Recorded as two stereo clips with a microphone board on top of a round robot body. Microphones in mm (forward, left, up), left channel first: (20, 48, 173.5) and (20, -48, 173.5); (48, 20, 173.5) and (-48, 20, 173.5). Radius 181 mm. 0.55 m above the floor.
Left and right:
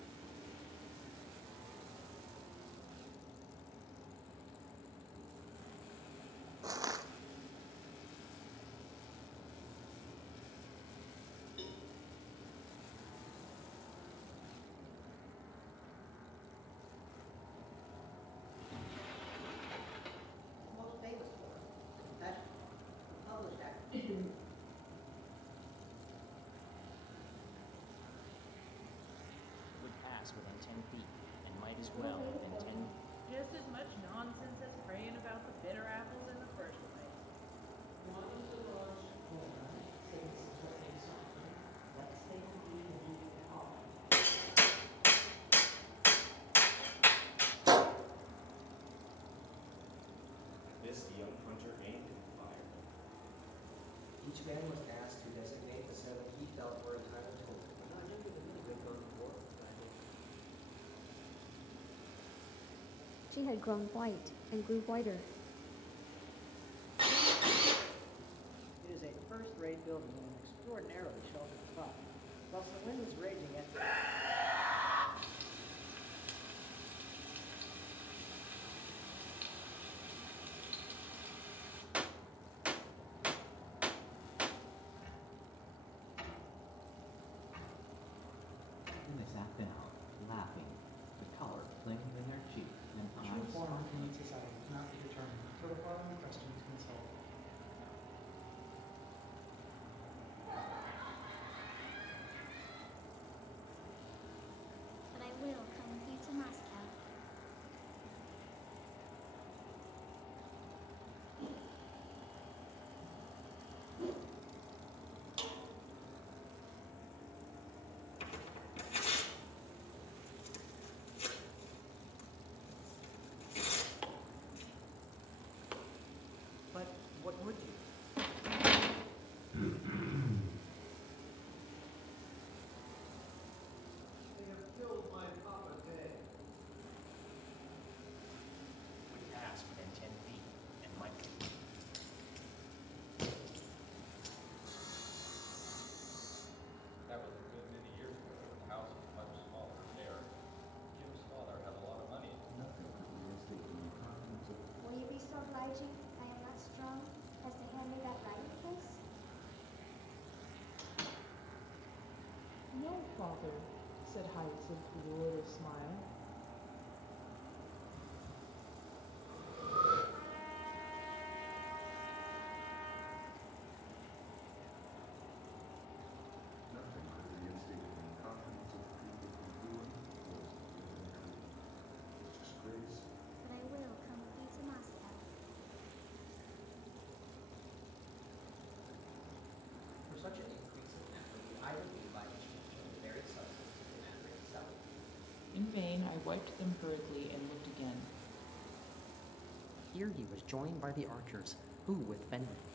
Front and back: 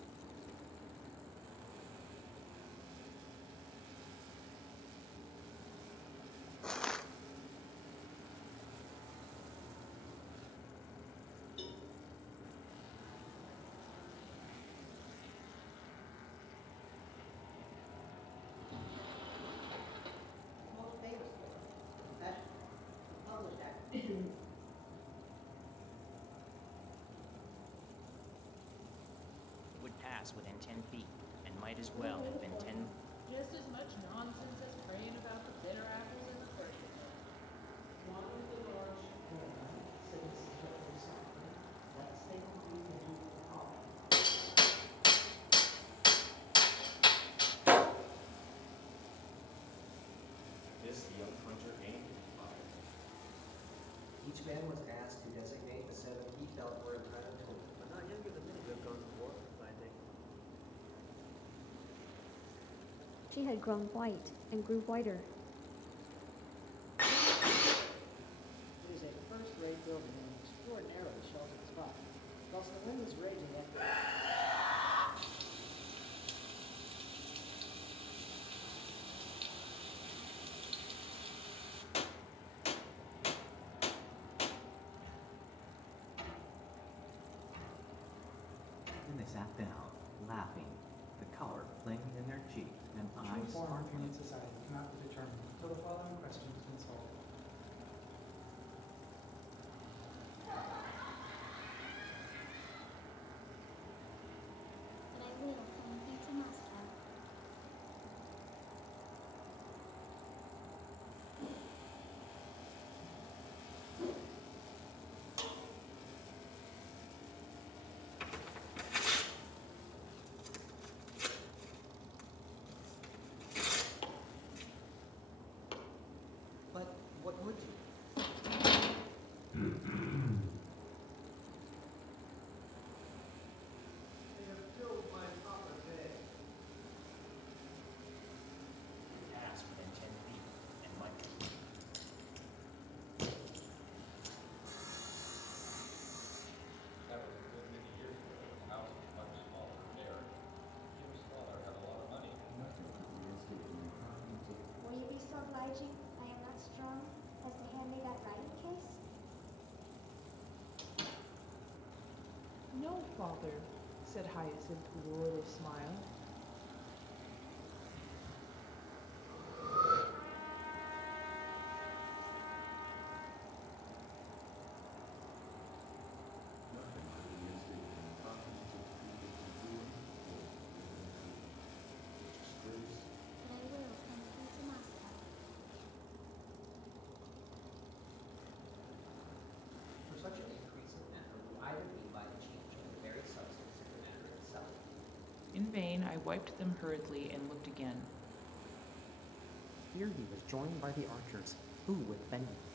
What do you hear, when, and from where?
6.6 s crushing: 80° right, 0.8 m
11.6 s a cowbell: 15° left, 1.8 m
18.5 s a sliding door: straight behind, 2.0 m
20.6 s a man speaking: 125° right, 5 m
23.9 s laughter: 120° right, 5 m
29.7 s a man speaking: 85° left, 0.8 m
31.9 s a woman speaking: 35° right, 4.5 m
33.3 s a woman speaking: 20° right, 1.5 m
38.0 s a woman speaking: 85° right, 3 m
39.3 s a woman speaking: 85° right, 3.5 m
44.1 s hammering: 25° left, 0.8 m
47.7 s a gunshot: 115° right, 0.9 m
50.7 s a man speaking: 85° right, 5 m
54.2 s a man speaking: 120° right, 5 m
57.8 s a man speaking: 100° left, 2 m
63.3 s a woman speaking: 50° left, 0.7 m
67.0 s a drill: 70° right, 2.5 m
68.8 s a man speaking: 20° left, 1.7 m
73.7 s a scream: 20° right, 2.5 m
75.2 s frying: 160° right, 1.0 m
81.9 s a gunshot: 10° right, 0.6 m
84.9 s a cupboard door: 160° right, 5 m
89.1 s a man speaking: 90° left, 1.4 m
93.1 s a man speaking: 60° right, 3.5 m
100.1 s laughter: 105° right, 2.5 m
105.1 s a woman speaking: straight ahead, 1.3 m
111.4 s a whoosh: 105° right, 4 m
115.4 s a snare drum: 125° right, 1.5 m
118.2 s tearing paper: 90° left, 2.5 m
124.0 s chopping: 15° right, 1.5 m
126.7 s a man speaking: 150° right, 1.3 m
128.2 s a rattle: 15° right, 1.3 m
129.5 s throat clearing: 50° right, 1.9 m
134.3 s a man speaking: 110° right, 4.5 m
139.0 s a man speaking: 175° right, 3.5 m
141.2 s chewing: straight behind, 3.5 m
144.7 s sawing: 130° left, 1.2 m
147.1 s a man speaking: 20° right, 4 m
152.5 s a man speaking: 125° right, 5.5 m
154.8 s a woman speaking: 140° right, 2 m
160.8 s a door slam: 160° right, 1.7 m
162.7 s a woman speaking: 95° left, 1.0 m
167.9 s breathing: 125° right, 1.3 m
170.1 s a trumpet: 55° right, 5 m
176.6 s a man speaking: 155° right, 5 m
183.4 s a woman speaking: 145° right, 1.4 m
190.1 s a man speaking: 125° right, 6 m
195.5 s a woman speaking: 100° left, 1.2 m
199.9 s a man speaking: 165° right, 0.9 m